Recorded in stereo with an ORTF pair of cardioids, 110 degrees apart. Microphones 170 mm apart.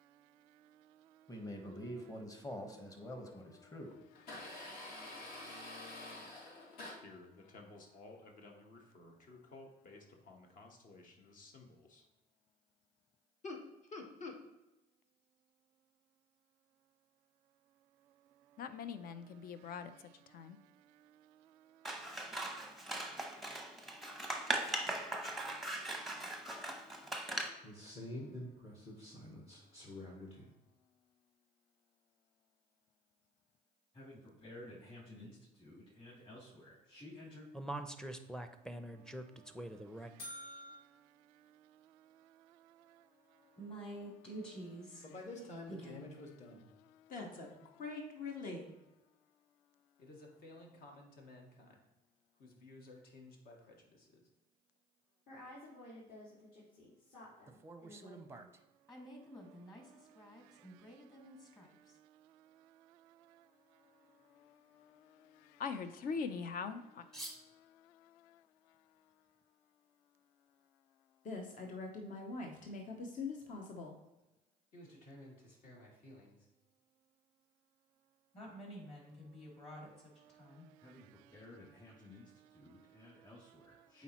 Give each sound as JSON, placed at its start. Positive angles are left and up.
{"t": 1.3, "sound": "a man speaking", "azimuth_deg": 20, "distance_m": 1.2}
{"t": 4.2, "sound": "a blender", "azimuth_deg": 65, "distance_m": 2.0}
{"t": 7.0, "sound": "a man speaking", "azimuth_deg": 55, "distance_m": 1.3}
{"t": 13.4, "sound": "laughter", "azimuth_deg": 45, "distance_m": 1.3}
{"t": 18.6, "sound": "a woman speaking", "azimuth_deg": 60, "distance_m": 0.5}
{"t": 21.9, "sound": "scissors", "azimuth_deg": 0, "distance_m": 0.8}
{"t": 27.6, "sound": "a man speaking", "azimuth_deg": 40, "distance_m": 1.3}
{"t": 33.9, "sound": "a man speaking", "azimuth_deg": 35, "distance_m": 3.0}
{"t": 37.5, "sound": "a man speaking", "azimuth_deg": 5, "distance_m": 0.6}
{"t": 40.2, "sound": "a buzzer", "azimuth_deg": 70, "distance_m": 1.8}
{"t": 43.6, "sound": "a woman speaking", "azimuth_deg": 35, "distance_m": 3.0}
{"t": 45.0, "sound": "a man speaking", "azimuth_deg": 45, "distance_m": 1.6}
{"t": 47.1, "sound": "a woman speaking", "azimuth_deg": 55, "distance_m": 1.5}
{"t": 50.0, "sound": "a man speaking", "azimuth_deg": 65, "distance_m": 1.5}
{"t": 55.3, "sound": "a woman speaking", "azimuth_deg": 50, "distance_m": 2.0}
{"t": 57.5, "sound": "a man speaking", "azimuth_deg": -15, "distance_m": 0.6}
{"t": 58.9, "sound": "a woman speaking", "azimuth_deg": 25, "distance_m": 1.7}
{"t": 65.6, "sound": "a woman speaking", "azimuth_deg": 55, "distance_m": 0.6}
{"t": 67.1, "sound": "cutlery clinking", "azimuth_deg": 0, "distance_m": 0.9}
{"t": 71.2, "sound": "a woman speaking", "azimuth_deg": 50, "distance_m": 0.8}
{"t": 74.7, "sound": "a man speaking", "azimuth_deg": 60, "distance_m": 3.0}
{"t": 78.3, "sound": "a woman speaking", "azimuth_deg": 35, "distance_m": 3.0}
{"t": 80.8, "sound": "a man speaking", "azimuth_deg": 25, "distance_m": 3.0}